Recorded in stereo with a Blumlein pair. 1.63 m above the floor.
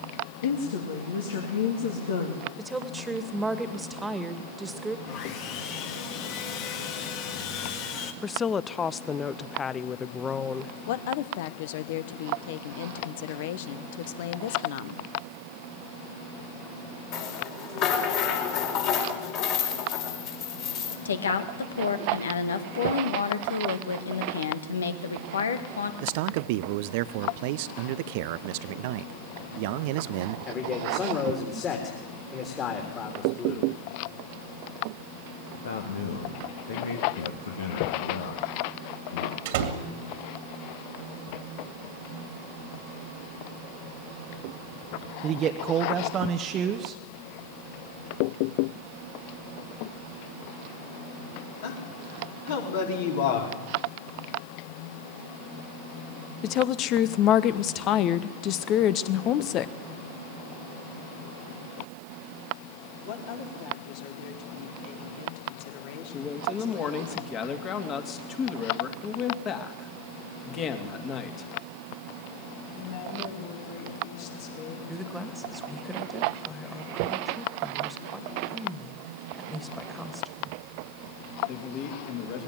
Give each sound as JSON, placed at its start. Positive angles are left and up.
{"t": 0.4, "sound": "a woman speaking", "azimuth_deg": 65, "distance_m": 2.5}
{"t": 2.6, "sound": "a woman speaking", "azimuth_deg": -10, "distance_m": 2.0}
{"t": 5.1, "sound": "sawing", "azimuth_deg": 45, "distance_m": 2.0}
{"t": 8.2, "sound": "a woman speaking", "azimuth_deg": 20, "distance_m": 0.8}
{"t": 10.9, "sound": "a woman speaking", "azimuth_deg": 55, "distance_m": 1.1}
{"t": 17.1, "sound": "a rattle", "azimuth_deg": 40, "distance_m": 4.5}
{"t": 21.1, "sound": "a woman speaking", "azimuth_deg": 70, "distance_m": 1.6}
{"t": 26.0, "sound": "a man speaking", "azimuth_deg": -50, "distance_m": 0.7}
{"t": 30.5, "sound": "a man speaking", "azimuth_deg": 30, "distance_m": 3.5}
{"t": 35.5, "sound": "a man speaking", "azimuth_deg": 65, "distance_m": 2.0}
{"t": 39.5, "sound": "a door slam", "azimuth_deg": -50, "distance_m": 2.0}
{"t": 45.2, "sound": "a man speaking", "azimuth_deg": -30, "distance_m": 1.1}
{"t": 51.6, "sound": "a man speaking", "azimuth_deg": 60, "distance_m": 4.0}
{"t": 56.4, "sound": "a woman speaking", "azimuth_deg": 35, "distance_m": 1.1}
{"t": 63.0, "sound": "a woman speaking", "azimuth_deg": 50, "distance_m": 3.5}
{"t": 66.1, "sound": "a man speaking", "azimuth_deg": 30, "distance_m": 2.5}
{"t": 72.7, "sound": "a woman speaking", "azimuth_deg": 50, "distance_m": 4.5}
{"t": 74.9, "sound": "a woman speaking", "azimuth_deg": -5, "distance_m": 2.0}
{"t": 81.5, "sound": "a man speaking", "azimuth_deg": 45, "distance_m": 3.5}